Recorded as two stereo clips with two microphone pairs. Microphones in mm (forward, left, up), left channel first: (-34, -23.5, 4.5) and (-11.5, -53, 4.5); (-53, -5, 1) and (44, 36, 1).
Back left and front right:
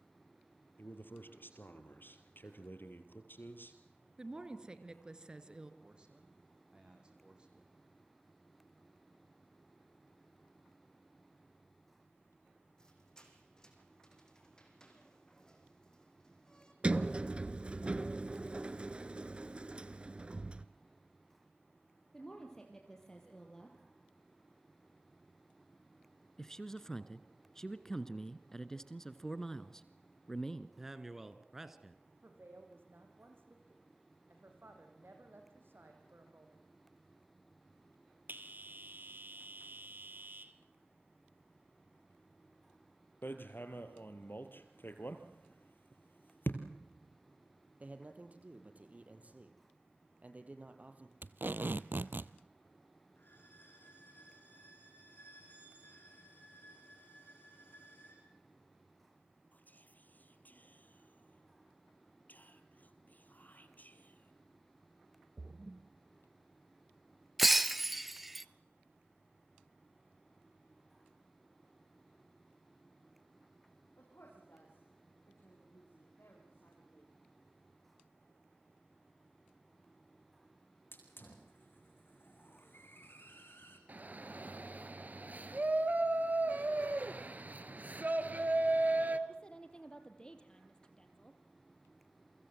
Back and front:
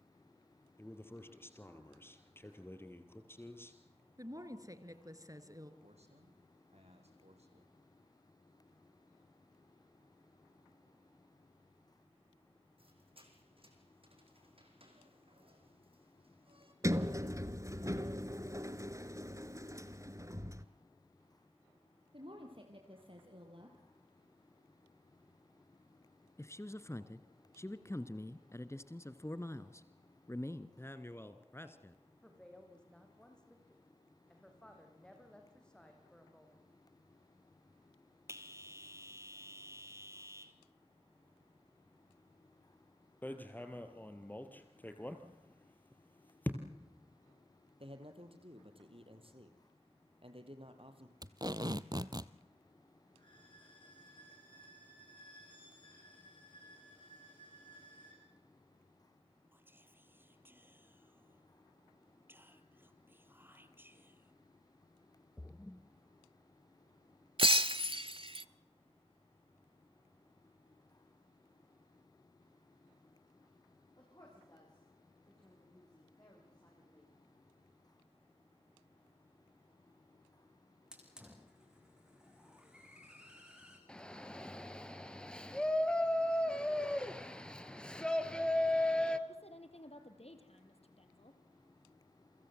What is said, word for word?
They were the first astronomers, calculating eclipses. Good morning, Saint Nicholas, says Il. Porcelain? Yeah, it's porcelain. Good morning, Saint Nicholas, says Ilva. If she was affronted, she would come to me at a distance of four miles. Remain. Samuel Prescott. Her veil was not once lifted, and her father never left her side for a moment. Sledgehammer on mulch. Take one. They had nothing to do but to eat and sleep, and they did not often...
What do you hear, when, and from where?
0.8 s a man speaking: 135° left, 3 m
4.2 s a woman speaking: straight ahead, 1.9 m
5.8 s a man speaking: 10° left, 5 m
12.8 s a squeak: 55° left, 3.5 m
16.8 s a sliding door: 15° right, 1.0 m
22.1 s a woman speaking: 50° left, 3 m
26.4 s a man speaking: 170° right, 1.1 m
30.8 s a man speaking: 125° right, 1.5 m
32.2 s a woman speaking: 75° right, 5.5 m
38.3 s a bell: 40° right, 2 m
43.2 s hammering: 130° left, 2.5 m
47.8 s a man speaking: 5° right, 3 m
51.2 s tape being pulled: 25° right, 0.8 m
53.2 s a violin: 160° left, 9.5 m
59.5 s whispering: 90° left, 2.5 m
65.4 s a splash: 90° right, 1.3 m
67.4 s breaking glass: 30° left, 0.7 m
74.0 s a woman speaking: 150° left, 7.5 m
80.9 s a hiss: 105° left, 4 m
83.9 s a shout: 80° right, 1.7 m
89.3 s a woman speaking: 165° right, 3 m